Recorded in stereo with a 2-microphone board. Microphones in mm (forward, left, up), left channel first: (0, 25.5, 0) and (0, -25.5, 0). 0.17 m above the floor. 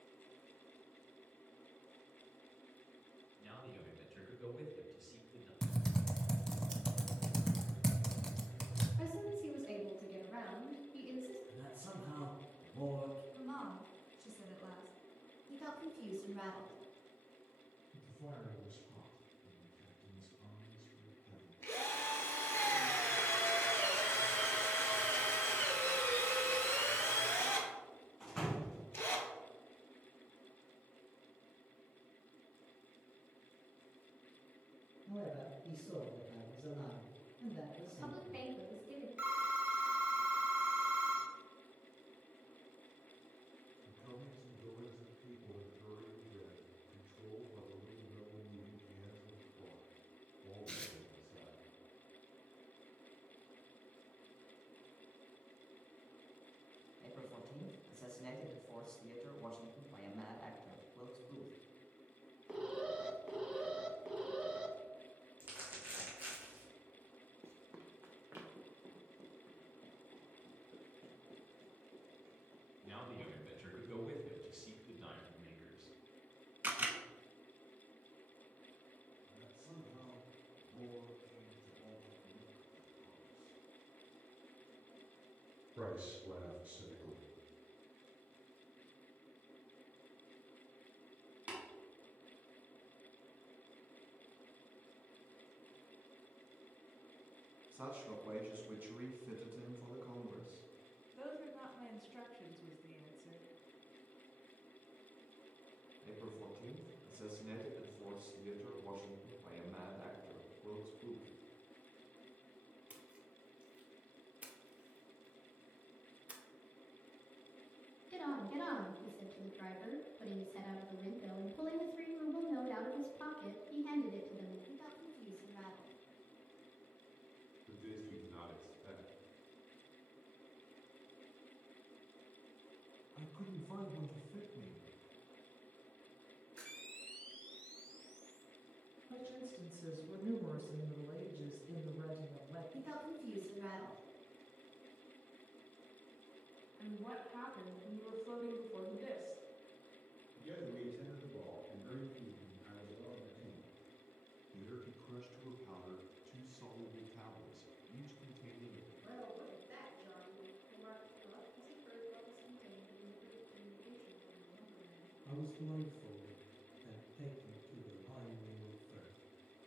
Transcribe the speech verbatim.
Now the yoga teacher could go with him to seek the nun. As soon as he was able to get around, he insisted that somehow more... Mom, she said at last. He felt confused and rattled. The fire was hot, and the captain's arms were heavy. However, he saw that I was alive, and that was something. Public banquet was given. The comings and goings of people in hurry and dread, controlled by the little rebel moving hands of the clock, all waiting inside. April fourteenth, assassinated at Ford's Theater, Washington, by a mad actor, Wilkes Booth. Now the young inventor could go with him to seek the diamond makers. That somehow more came to all the Bryce laughed cynically. Such were wages which refitted him for the Congress. Those are not my instructions, was the answer. April fourteenth, assassinated at Ford's Theater, Washington, by a mad actor, Wilkes Booth. Get on, get on, he said to the driver, putting his head out of the window and pulling a three-ruble note out of his pocket. He handed it to them. He felt confused and rattled. The this we did not expect. I couldn't find one to fit me. Such instances were numerous in the Middle Ages in the renting of weapons. He felt confused and rattled. And what happened when you were floating before the disc? Together we attended the ball, and during the evening I was well entertained. Later he crushed to a powder two soluble tablets, each containing a... Well, look at that, Johnny, remarked Philip as he heard what was contained in the great communication from the lumberman. I was blindfolded and taken to the high wheel first.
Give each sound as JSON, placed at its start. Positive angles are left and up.
{"t": 3.4, "sound": "a man speaking", "side_deg": 0, "distance_m": 2.0}
{"t": 5.6, "sound": "typing on a keyboard", "side_deg": 15, "distance_m": 0.6}
{"t": 9.0, "sound": "a woman speaking", "side_deg": -20, "distance_m": 2.0}
{"t": 11.5, "sound": "a man speaking", "side_deg": -40, "distance_m": 2.0}
{"t": 13.3, "sound": "a woman speaking", "side_deg": -5, "distance_m": 1.3}
{"t": 15.5, "sound": "a woman speaking", "side_deg": -15, "distance_m": 1.6}
{"t": 17.9, "sound": "a man speaking", "side_deg": 30, "distance_m": 2.5}
{"t": 21.6, "sound": "a drill", "side_deg": 65, "distance_m": 1.2}
{"t": 28.2, "sound": "a door slam", "side_deg": 5, "distance_m": 1.6}
{"t": 35.1, "sound": "a man speaking", "side_deg": 30, "distance_m": 2.0}
{"t": 37.9, "sound": "a woman speaking", "side_deg": -25, "distance_m": 1.8}
{"t": 39.2, "sound": "a phone ringing", "side_deg": -35, "distance_m": 0.9}
{"t": 43.9, "sound": "a man speaking", "side_deg": -30, "distance_m": 1.8}
{"t": 50.7, "sound": "tearing paper", "side_deg": 25, "distance_m": 0.8}
{"t": 57.0, "sound": "a man speaking", "side_deg": 20, "distance_m": 1.2}
{"t": 62.5, "sound": "an alarm", "side_deg": -15, "distance_m": 0.7}
{"t": 65.4, "sound": "crumpling", "side_deg": -45, "distance_m": 2.0}
{"t": 67.4, "sound": "running footsteps", "side_deg": -65, "distance_m": 0.5}
{"t": 72.8, "sound": "a man speaking", "side_deg": -15, "distance_m": 1.6}
{"t": 76.6, "sound": "a camera shutter", "side_deg": -45, "distance_m": 0.8}
{"t": 79.2, "sound": "a man speaking", "side_deg": -30, "distance_m": 1.3}
{"t": 85.8, "sound": "a man speaking", "side_deg": -50, "distance_m": 1.7}
{"t": 91.5, "sound": "tapping", "side_deg": -30, "distance_m": 1.7}
{"t": 97.7, "sound": "a man speaking", "side_deg": -35, "distance_m": 1.3}
{"t": 101.2, "sound": "a woman speaking", "side_deg": 5, "distance_m": 1.3}
{"t": 106.0, "sound": "a man speaking", "side_deg": -30, "distance_m": 1.4}
{"t": 112.9, "sound": "a splash", "side_deg": -35, "distance_m": 0.8}
{"t": 118.1, "sound": "a woman speaking", "side_deg": 35, "distance_m": 1.5}
{"t": 124.7, "sound": "a woman speaking", "side_deg": 30, "distance_m": 1.2}
{"t": 127.7, "sound": "a man speaking", "side_deg": -25, "distance_m": 1.4}
{"t": 133.2, "sound": "a man speaking", "side_deg": 30, "distance_m": 1.2}
{"t": 136.6, "sound": "a camera shutter", "side_deg": 20, "distance_m": 1.3}
{"t": 139.1, "sound": "a woman speaking", "side_deg": -45, "distance_m": 2.5}
{"t": 142.7, "sound": "a woman speaking", "side_deg": -45, "distance_m": 1.5}
{"t": 146.8, "sound": "a woman speaking", "side_deg": 5, "distance_m": 1.3}
{"t": 150.4, "sound": "a man speaking", "side_deg": -40, "distance_m": 1.8}
{"t": 154.5, "sound": "a man speaking", "side_deg": 0, "distance_m": 1.1}
{"t": 159.0, "sound": "a woman speaking", "side_deg": -60, "distance_m": 2.5}
{"t": 165.2, "sound": "a man speaking", "side_deg": 30, "distance_m": 2.5}